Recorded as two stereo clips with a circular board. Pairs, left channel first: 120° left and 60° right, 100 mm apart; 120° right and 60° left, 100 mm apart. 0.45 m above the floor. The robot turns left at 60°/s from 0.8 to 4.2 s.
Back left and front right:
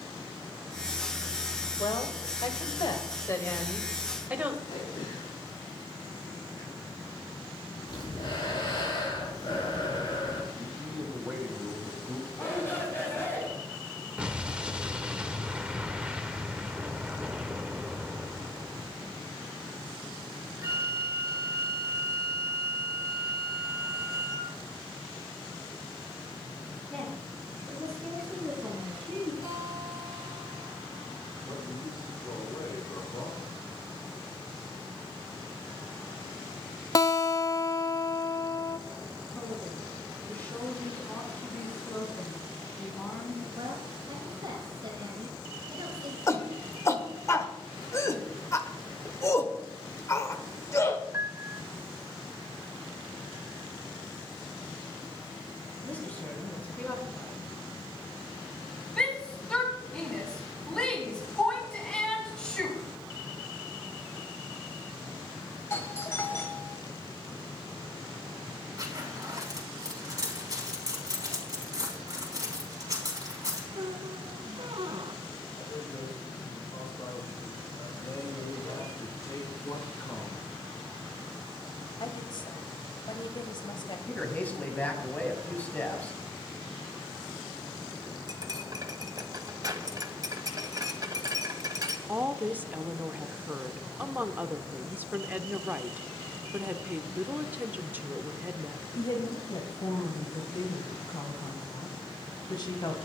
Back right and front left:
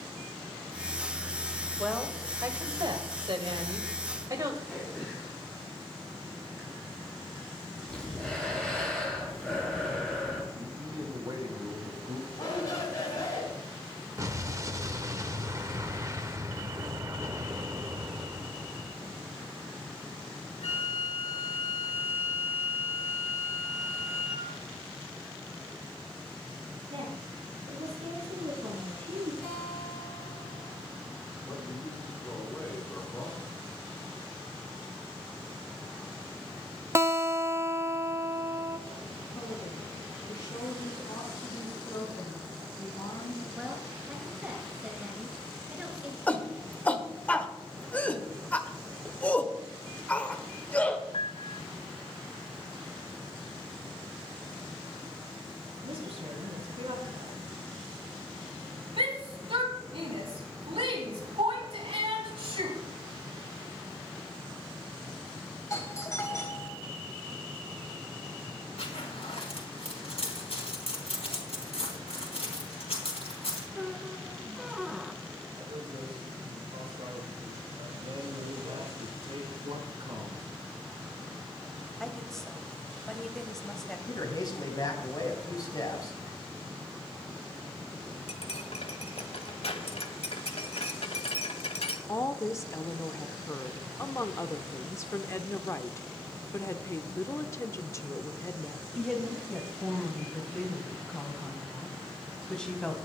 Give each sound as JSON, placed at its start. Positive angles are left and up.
{"t": 1.8, "sound": "a woman speaking", "azimuth_deg": 155, "distance_m": 2.0}
{"t": 4.7, "sound": "throat clearing", "azimuth_deg": 150, "distance_m": 6.0}
{"t": 7.9, "sound": "breathing", "azimuth_deg": 160, "distance_m": 7.0}
{"t": 10.5, "sound": "a man speaking", "azimuth_deg": 20, "distance_m": 3.0}
{"t": 12.4, "sound": "a shout", "azimuth_deg": -175, "distance_m": 8.0}
{"t": 14.2, "sound": "an explosion", "azimuth_deg": 15, "distance_m": 1.1}
{"t": 20.6, "sound": "a flute", "azimuth_deg": -120, "distance_m": 3.0}
{"t": 26.9, "sound": "a woman speaking", "azimuth_deg": 35, "distance_m": 8.5}
{"t": 29.4, "sound": "a guitar", "azimuth_deg": 170, "distance_m": 7.5}
{"t": 31.4, "sound": "a man speaking", "azimuth_deg": 165, "distance_m": 4.5}
{"t": 37.0, "sound": "a guitar", "azimuth_deg": 105, "distance_m": 0.7}
{"t": 39.4, "sound": "a woman speaking", "azimuth_deg": -165, "distance_m": 4.0}
{"t": 43.5, "sound": "a woman speaking", "azimuth_deg": -15, "distance_m": 6.5}
{"t": 46.3, "sound": "a shout", "azimuth_deg": 170, "distance_m": 1.8}
{"t": 51.1, "sound": "a piano", "azimuth_deg": -115, "distance_m": 0.6}
{"t": 55.9, "sound": "a woman speaking", "azimuth_deg": 50, "distance_m": 5.0}
{"t": 59.0, "sound": "a shout", "azimuth_deg": 40, "distance_m": 4.0}
{"t": 65.7, "sound": "a doorbell", "azimuth_deg": 180, "distance_m": 2.5}
{"t": 68.8, "sound": "a zipper", "azimuth_deg": -110, "distance_m": 4.0}
{"t": 73.8, "sound": "a squeak", "azimuth_deg": -25, "distance_m": 0.7}
{"t": 75.5, "sound": "a man speaking", "azimuth_deg": 80, "distance_m": 6.5}
{"t": 77.9, "sound": "a man speaking", "azimuth_deg": 70, "distance_m": 5.0}
{"t": 82.0, "sound": "a woman speaking", "azimuth_deg": 155, "distance_m": 1.8}
{"t": 84.1, "sound": "a man speaking", "azimuth_deg": -165, "distance_m": 3.5}
{"t": 88.3, "sound": "cutlery clinking", "azimuth_deg": -110, "distance_m": 1.2}
{"t": 92.1, "sound": "a woman speaking", "azimuth_deg": -110, "distance_m": 0.8}
{"t": 99.0, "sound": "a woman speaking", "azimuth_deg": 160, "distance_m": 3.0}